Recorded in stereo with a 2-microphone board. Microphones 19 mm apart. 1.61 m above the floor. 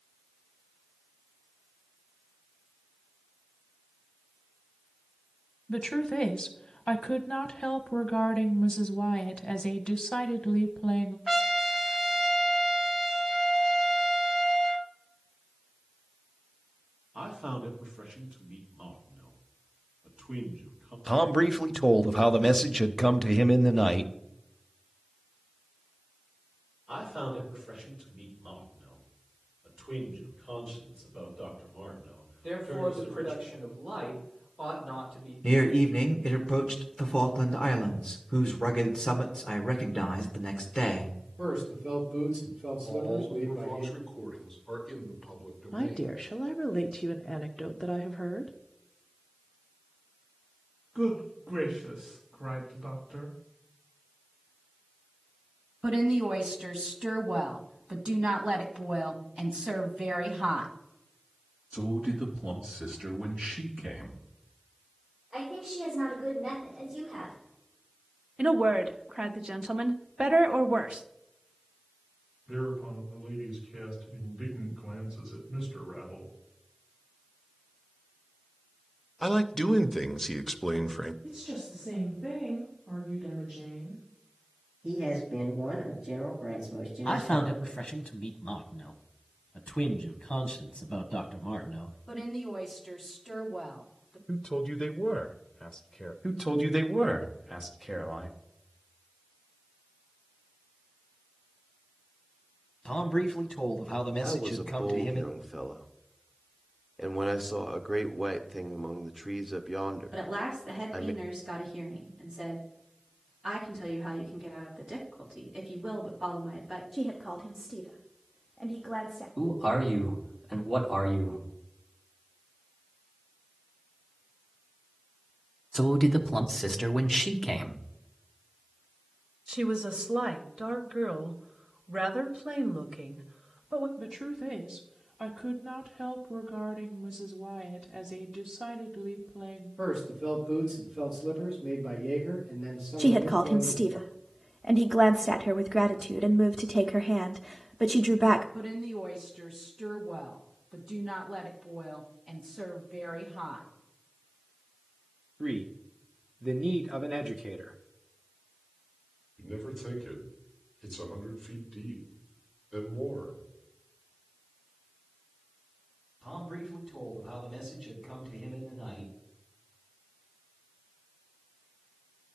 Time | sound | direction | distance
5.7 | a woman speaking | 50° left (ahead or behind) | 0.9 m
11.3 | a trumpet | centre (ahead or behind) | 1.1 m
17.1 | a man speaking | 55° right (ahead or behind) | 1.6 m
21.1 | a man speaking | 20° left (ahead or behind) | 0.6 m
26.9 | a man speaking | 50° right (ahead or behind) | 5 m
32.4 | a man speaking | 75° right (ahead or behind) | 5 m
35.4 | a man speaking | 25° left (ahead or behind) | 1.0 m
41.4 | a man speaking | 75° right (ahead or behind) | 4.5 m
42.9 | a man speaking | 25° left (ahead or behind) | 2.5 m
45.7 | a woman speaking | 35° left (ahead or behind) | 0.5 m
51.0 | a man speaking | 55° right (ahead or behind) | 1.6 m
55.8 | a woman speaking | 75° right (ahead or behind) | 1.5 m
61.7 | a man speaking | 80° right | 2.5 m
65.3 | a woman speaking | 50° right (ahead or behind) | 5 m
68.4 | a woman speaking | 80° right | 0.8 m
72.5 | a man speaking | 50° right (ahead or behind) | 6 m
79.2 | a man speaking | 25° left (ahead or behind) | 0.5 m
81.2 | a woman speaking | 50° right (ahead or behind) | 3.5 m
84.8 | a man speaking | 50° right (ahead or behind) | 2.5 m
87.0 | a man speaking | 55° left (ahead or behind) | 0.9 m
92.1 | a woman speaking | 5° right (ahead or behind) | 1.9 m
94.3 | a man speaking | 40° left (ahead or behind) | 0.6 m
96.2 | a man speaking | 20° right (ahead or behind) | 1.1 m
102.8 | a man speaking | 45° left (ahead or behind) | 1.2 m
104.2 | a man speaking | 10° right (ahead or behind) | 0.7 m
110.1 | a woman speaking | 50° right (ahead or behind) | 2.5 m
116.9 | a woman speaking | 5° right (ahead or behind) | 1.0 m
119.4 | a man speaking | 20° right (ahead or behind) | 3 m
125.7 | a man speaking | 10° left (ahead or behind) | 0.9 m
129.5 | a woman speaking | 60° right (ahead or behind) | 1.1 m
134.0 | a woman speaking | 60° right (ahead or behind) | 0.9 m
139.8 | a man speaking | 35° right (ahead or behind) | 2.5 m
143.0 | a woman speaking | 15° right (ahead or behind) | 0.5 m
148.5 | a woman speaking | 30° right (ahead or behind) | 1.3 m
155.4 | a man speaking | 65° right (ahead or behind) | 0.7 m
159.4 | a man speaking | 10° left (ahead or behind) | 2.5 m
166.2 | a man speaking | 25° right (ahead or behind) | 4.5 m